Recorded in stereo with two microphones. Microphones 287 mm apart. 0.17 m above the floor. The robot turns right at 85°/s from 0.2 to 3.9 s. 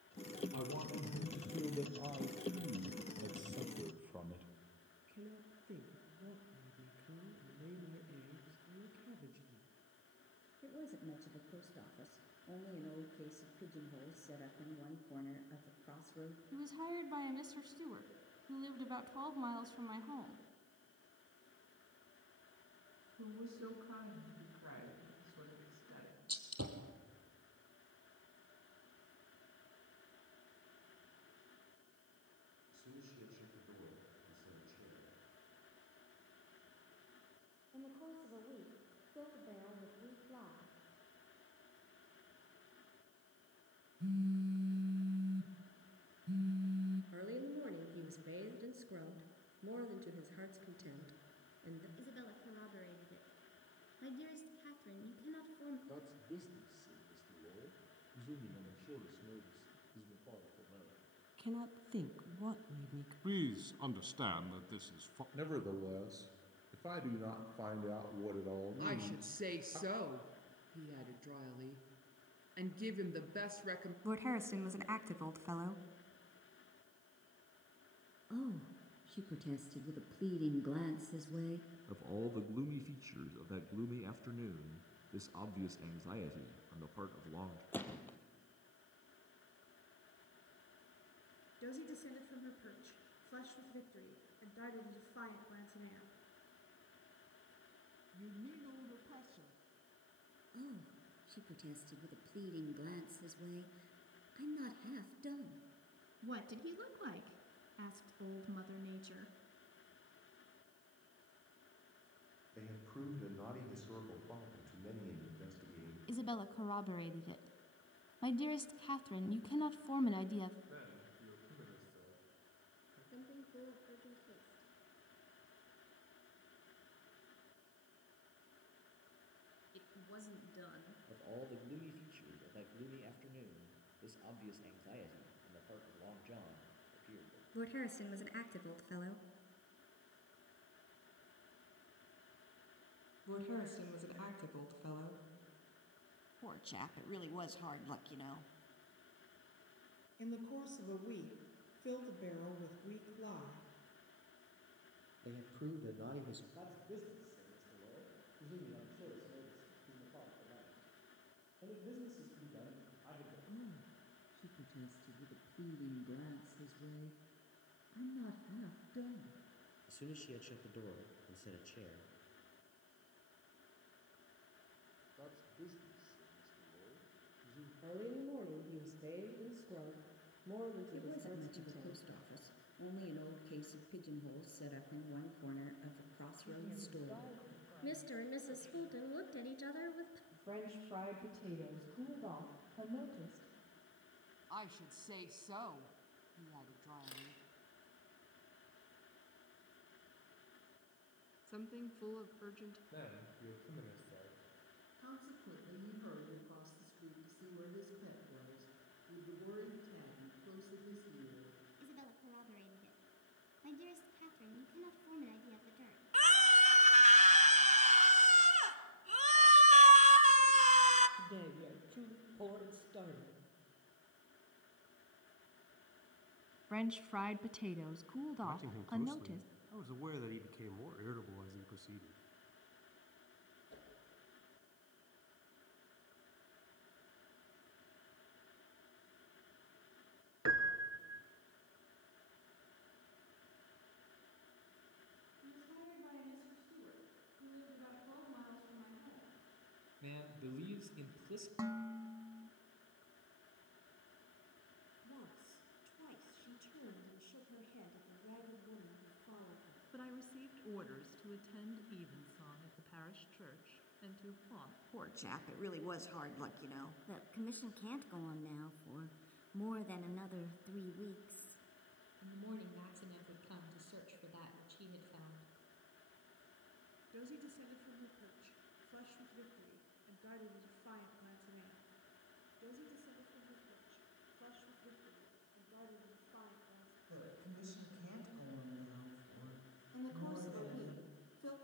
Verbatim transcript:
I want him to feel that I, too, have suffered from it. Cannot think what made me come and lay my eggs in a cabbage leaf. It wasn't much of a post office, only an old case of pigeonholes set up in one corner of the crossroad. It was hired by a Mister Stewart, who lived about twelve miles from my home. Who was so kind to be private in sort of aesthetic. As soon as she had shut the door, he set a chair. In the course of a week, filled the barrel with wheat flour. Early in the morning, he was bathed and scrubbed, more than to his heart's content, and the Isabella corroborated it. My dearest Catherine, you cannot form... That's business, said Mister Lord, presuming on the shortest notice his methodical manner. Cannot think what made me... Please understand that this is... Fu- Nevertheless, if I do not find out what it all means... I should say so, he added dryly, and give him the best recompense... Lord Harrison was an active old fellow. Oh, she protested with a pleading glance his way. Of all the gloomy features of that gloomy afternoon, this obvious anxiety on the part of Long... Josie descended from her perch, flushed with victory, and darted a defiant glance at Anne. You need no repression. Oh, she protested with a pleading glance his way. I'm not half done. What did he look like? Asked old Mother Nature. They had proved a naughty historical fault to many in investigating. Isabella corroborated it. My dearest Catherine, you cannot form an idea of... Then, your humorist said... Something full of urgent haste. It wasn't done. Of all the gloomy features of that gloomy afternoon, this obvious anxiety on the part of Long John appeared. Lord Harrison was an active old fellow. Lord Harrison was an active old fellow. Poor chap, it really was hard luck, you know. In the course of a week, filled the barrel with weak lye. They had proved that not even... That's business, said Mister Lord, presuming on shortest notice in the part of the life. And if business is to be done, I would go. Oh, she protested with a pleading glance his way. I'm not half done. As soon as she had shut the door and set a chair. That's business, said Mister Lord. Early in the morning, he was bathed and scrubbed, more than to his heart's content. It wasn't much of a post office, only an old case of pigeonholes set up in one corner of the crossroads store. Mister and Missus Fulton looked at each other with... French fried potatoes cooled off unnoticed. I should say so, he added dryly. Something full of urgent... Then, your humanist said. Consequently, he hurried across the street to see where his pet was, with the worried Tabby close at his ear. Isabella corroborated it. My dearest Catherine, you cannot form an idea of the dirt. Today we are too horrid started. French fried potatoes cooled off unnoticed. I was aware that he became more irritable as he proceeded. He was hired by a Mister Stewart, who lived about twelve miles from my home. Man believes implicitly. Once, twice, she turned and shook her head at the ragged woman who followed her. But I received orders to attend evensong at the parish church and to flaunt. Poor chap, it really was hard luck, you know. The commission can't go on now for more than another three weeks. In the morning, Maxinev would come to search for that which he had found. Josie descended from her perch, flushed with victory, and darted a defiant glance at Anne. Josie descended from her perch, flushed with victory, and darted a defiant glance at Anne. The commission can't go on now for... In the course of a week,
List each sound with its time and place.
0.5 s a man speaking: 70° left, 3.5 m; by 4.5 s 5° right, 3.5 m
5.1 s a woman speaking: 35° right (ahead or behind), 3 m
10.6 s a woman speaking: 10° left (ahead or behind), 3.5 m
16.5 s a woman speaking: 15° right (ahead or behind), 1.7 m
23.2 s a woman speaking: 70° right (ahead or behind), 8.5 m
26.3 s a gunshot: 60° right (ahead or behind), 2.5 m
32.7 s a man speaking: 75° right (ahead or behind), 8.5 m
37.7 s a woman speaking: 5° right (ahead or behind), 5.5 m
44.0 s a phone buzzing: 40° right (ahead or behind), 1.9 m
47.1 s a woman speaking: 50° right (ahead or behind), 3 m
52.0 s a woman speaking: 40° left (ahead or behind), 2.5 m
55.9 s a man speaking: centre (ahead or behind), 7 m
61.4 s a woman speaking: 20° right (ahead or behind), 1.0 m
63.2 s a man speaking: 15° right (ahead or behind), 1.1 m
65.3 s a man speaking: 15° right (ahead or behind), 3 m
68.8 s a woman speaking: 30° right (ahead or behind), 2 m
74.0 s a woman speaking: 10° right (ahead or behind), 1.4 m
78.3 s a woman speaking: centre (ahead or behind), 1.9 m
81.9 s a man speaking: 10° right (ahead or behind), 1.4 m
87.7 s a gunshot: 5° left (ahead or behind), 1.9 m
91.6 s a woman speaking: 55° left (ahead or behind), 3 m
98.1 s a woman speaking: 20° right (ahead or behind), 1.5 m
100.5 s a woman speaking: 30° right (ahead or behind), 2 m
106.2 s a woman speaking: 45° right (ahead or behind), 1.4 m
112.5 s a man speaking: centre (ahead or behind), 8.5 m
116.1 s a woman speaking: 20° left (ahead or behind), 1.0 m
120.7 s a man speaking: 50° right (ahead or behind), 7.5 m
123.1 s a woman speaking: 25° left (ahead or behind), 2 m
129.7 s a woman speaking: 60° left (ahead or behind), 2.5 m
131.1 s a man speaking: 30° right (ahead or behind), 3.5 m
137.5 s a woman speaking: 40° left (ahead or behind), 2 m
143.3 s a woman speaking: 60° left (ahead or behind), 5 m
146.4 s a woman speaking: 20° left (ahead or behind), 1.1 m
150.2 s a woman speaking: 40° left (ahead or behind), 4 m
155.2 s a man speaking: 40° right (ahead or behind), 4.5 m
156.6 s a man speaking: 10° right (ahead or behind), 8.5 m
163.5 s a woman speaking: 50° left (ahead or behind), 2 m
169.9 s a man speaking: 30° left (ahead or behind), 2.5 m
175.2 s a man speaking: 5° right (ahead or behind), 6 m
177.8 s a woman speaking: 10° right (ahead or behind), 4.5 m
180.9 s a woman speaking: 55° left (ahead or behind), 3.5 m
186.4 s a woman speaking: 5° left (ahead or behind), 9 m
187.8 s a woman speaking: 55° left (ahead or behind), 3 m
190.3 s a woman speaking: 15° right (ahead or behind), 6 m
194.5 s a woman speaking: 15° right (ahead or behind), 1.2 m
197.0 s a camera shutter: 50° left (ahead or behind), 3.5 m
201.5 s a woman speaking: 5° left (ahead or behind), 1.4 m
202.9 s a man speaking: 35° left (ahead or behind), 6.5 m
205.0 s a woman speaking: 50° right (ahead or behind), 8 m
211.8 s a woman speaking: 25° right (ahead or behind), 1.9 m
216.1 s a scream: 25° right (ahead or behind), 1.9 m
221.2 s a man speaking: 15° right (ahead or behind), 4.5 m
226.7 s a woman speaking: 5° right (ahead or behind), 1.1 m
228.4 s a man speaking: 15° right (ahead or behind), 1.3 m
233.7 s a whoosh: 40° left (ahead or behind), 7.5 m
240.4 s a piano: 65° right (ahead or behind), 1.4 m
245.4 s a woman speaking: 75° right (ahead or behind), 7.5 m
250.0 s a man speaking: 70° right (ahead or behind), 3.5 m
251.6 s dishes clattering: 10° right (ahead or behind), 0.9 m
255.0 s a woman speaking: 70° left (ahead or behind), 4.5 m
259.9 s a woman speaking: 5° left (ahead or behind), 2 m
264.9 s a woman speaking: 10° left (ahead or behind), 1.9 m
267.1 s a woman speaking: 5° left (ahead or behind), 1.4 m
272.2 s a woman speaking: 65° right (ahead or behind), 5 m
277.1 s a woman speaking: 60° right (ahead or behind), 3 m
282.6 s a woman speaking: 50° right (ahead or behind), 5 m
287.1 s a woman speaking: 70° right (ahead or behind), 9.5 m
289.9 s a woman speaking: 60° left (ahead or behind), 7 m